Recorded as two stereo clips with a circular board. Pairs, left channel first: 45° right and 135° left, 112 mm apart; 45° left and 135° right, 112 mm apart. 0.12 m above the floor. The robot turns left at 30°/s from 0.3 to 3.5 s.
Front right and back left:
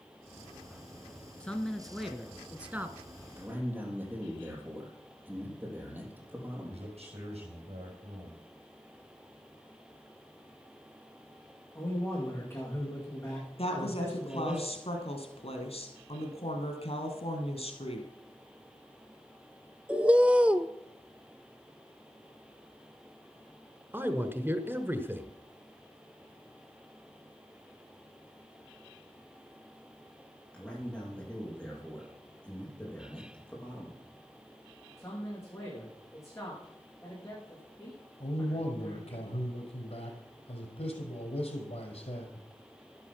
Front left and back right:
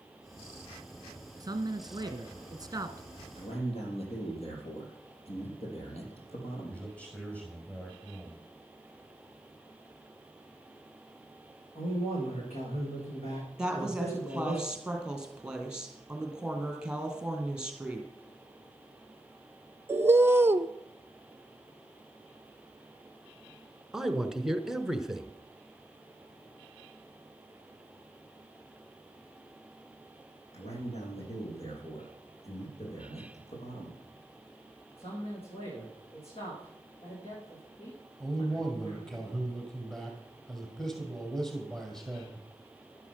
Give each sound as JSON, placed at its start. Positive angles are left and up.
{"t": 1.4, "sound": "a man speaking", "azimuth_deg": -120, "distance_m": 1.3}
{"t": 3.4, "sound": "a man speaking", "azimuth_deg": 65, "distance_m": 4.5}
{"t": 6.7, "sound": "a man speaking", "azimuth_deg": 120, "distance_m": 5.0}
{"t": 11.8, "sound": "a man speaking", "azimuth_deg": 20, "distance_m": 7.5}
{"t": 13.6, "sound": "a woman speaking", "azimuth_deg": -55, "distance_m": 3.0}
{"t": 19.9, "sound": "a bird", "azimuth_deg": -165, "distance_m": 0.6}
{"t": 23.9, "sound": "a man speaking", "azimuth_deg": 145, "distance_m": 1.2}
{"t": 30.5, "sound": "a man speaking", "azimuth_deg": 35, "distance_m": 7.5}
{"t": 35.0, "sound": "a man speaking", "azimuth_deg": 20, "distance_m": 7.0}
{"t": 38.2, "sound": "a man speaking", "azimuth_deg": -40, "distance_m": 3.5}